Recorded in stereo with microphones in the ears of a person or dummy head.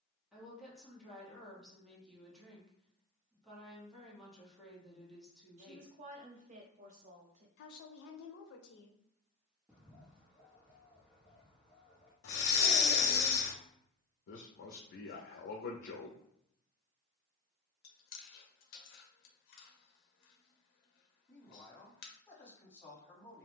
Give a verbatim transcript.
I will get some dried herbs and make you a drink, but I am very much afraid that it is too late. She is quite unfit for small things. How shall we hand him over to you? This must be a hell of a joke. Meanwhile, let us consult Harmonia.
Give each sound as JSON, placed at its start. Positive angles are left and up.
{"t": 0.3, "sound": "a woman speaking", "side_deg": 0, "distance_m": 1.3}
{"t": 5.6, "sound": "a woman speaking", "side_deg": -35, "distance_m": 0.6}
{"t": 7.6, "sound": "a woman speaking", "side_deg": 65, "distance_m": 0.5}
{"t": 9.7, "sound": "a bird", "side_deg": -10, "distance_m": 1.1}
{"t": 12.2, "sound": "breathing", "side_deg": 65, "distance_m": 0.8}
{"t": 14.3, "sound": "a man speaking", "side_deg": 70, "distance_m": 0.6}
{"t": 17.8, "sound": "chewing", "side_deg": 65, "distance_m": 0.6}
{"t": 21.3, "sound": "a man speaking", "side_deg": 10, "distance_m": 1.5}